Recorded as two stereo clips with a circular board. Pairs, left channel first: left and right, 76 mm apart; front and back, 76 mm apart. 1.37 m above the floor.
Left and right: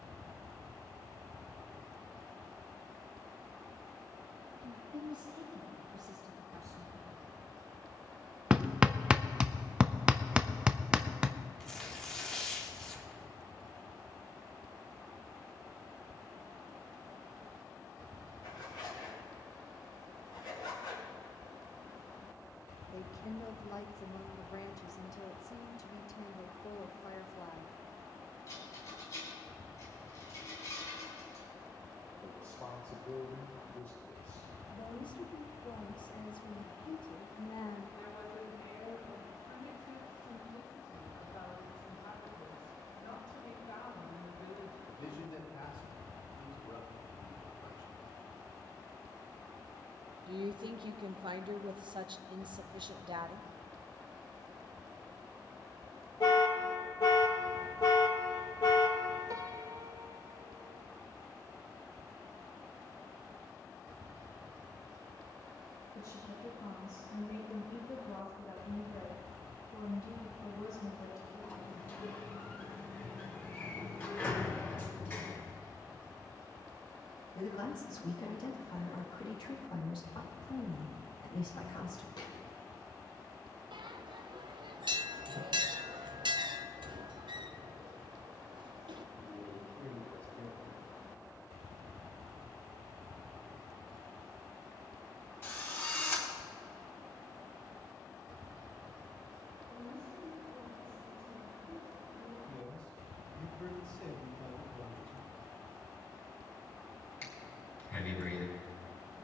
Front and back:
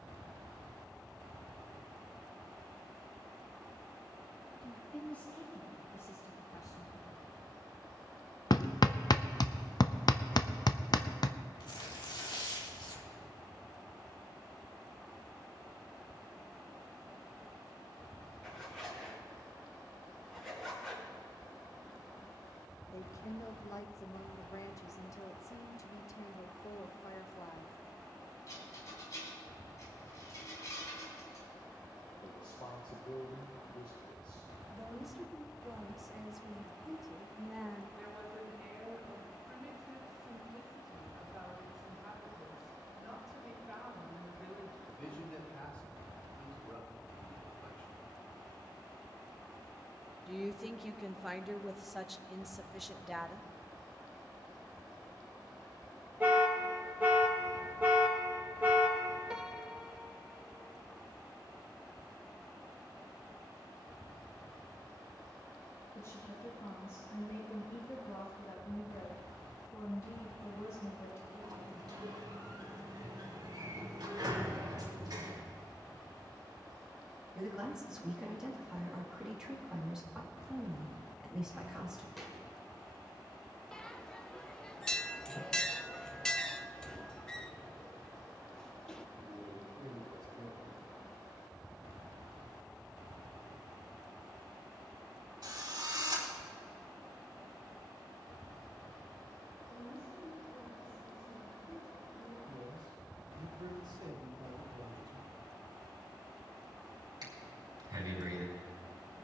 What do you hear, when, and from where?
4.5 s a woman speaking: 80° right, 3 m; by 7.1 s 35° right, 2.0 m
8.5 s hammering: 15° right, 0.5 m
11.6 s tearing paper: 10° left, 1.8 m
18.4 s a zipper: 80° left, 4.5 m
22.9 s a woman speaking: 45° left, 0.8 m
28.5 s a rattle: 45° left, 3.5 m
32.2 s a man speaking: 25° left, 1.4 m
34.7 s a woman speaking: 90° left, 1.2 m
37.9 s a woman speaking: 90° left, 3.5 m
44.9 s a man speaking: 75° left, 4 m
50.3 s a woman speaking: 90° right, 0.7 m
56.2 s an alarm: 110° left, 3.5 m
59.3 s a piano: 105° right, 0.6 m
65.9 s a woman speaking: 50° left, 2.5 m
71.4 s a sliding door: 150° left, 4 m
77.3 s a woman speaking: 100° left, 3 m
82.2 s a thud: 90° left, 2.5 m
83.7 s a bell: 80° right, 0.6 m
89.2 s a man speaking: 155° left, 4 m
95.4 s a drill: 150° left, 4 m
99.6 s a woman speaking: 15° left, 4 m
102.5 s a man speaking: 160° left, 3 m
107.2 s breathing: 150° left, 4.5 m